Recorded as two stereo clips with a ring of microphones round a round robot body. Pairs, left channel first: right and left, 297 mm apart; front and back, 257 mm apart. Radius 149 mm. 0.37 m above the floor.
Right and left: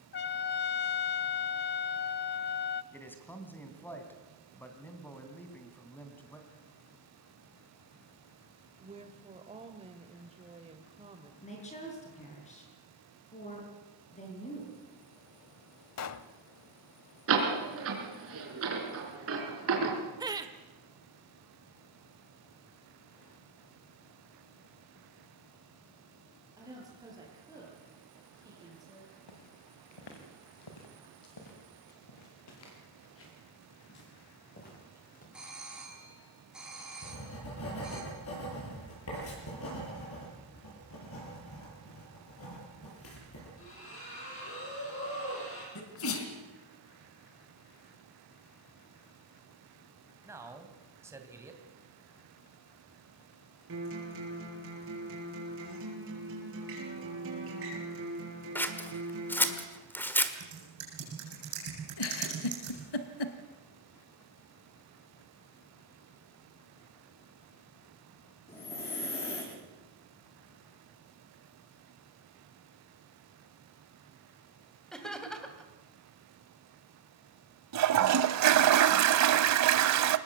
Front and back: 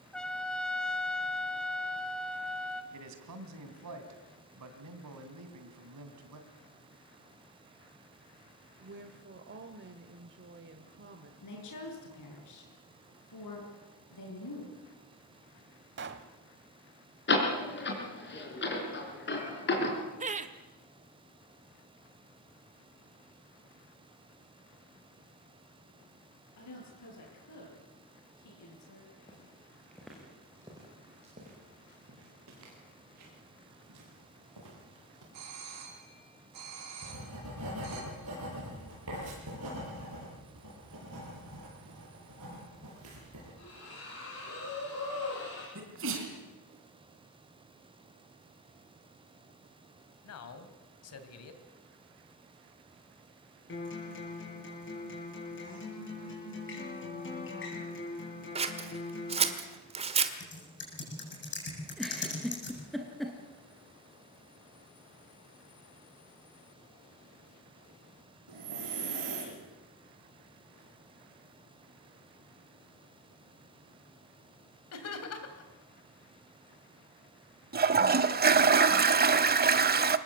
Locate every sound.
0.1 s a trumpet: 85° right, 0.7 m
2.9 s a man speaking: 175° right, 3 m
8.8 s a woman speaking: 155° left, 1.4 m
11.4 s a woman speaking: 20° right, 6 m
16.0 s a pop: 125° right, 0.8 m
17.3 s a door slam: 45° left, 4.5 m
20.2 s laughter: 155° left, 1.0 m
26.6 s a woman speaking: 10° left, 7.5 m
29.3 s footsteps: 75° right, 5 m; by 35.2 s 155° right, 8.5 m
35.3 s a doorbell: 175° left, 4 m
37.0 s writing: 135° right, 9 m
43.6 s a splash: 40° right, 9.5 m
45.8 s a sneeze: 135° right, 4 m
50.2 s a man speaking: 10° left, 2.5 m
53.7 s a guitar: 40° left, 7 m
58.5 s scissors: 165° right, 1.4 m
60.4 s typing on a keyboard: 45° left, 8 m
62.0 s a giggle: 90° right, 1.5 m
68.5 s breathing: 160° right, 8.5 m
74.9 s laughter: straight ahead, 3 m
77.7 s a toilet flushing: 125° left, 1.0 m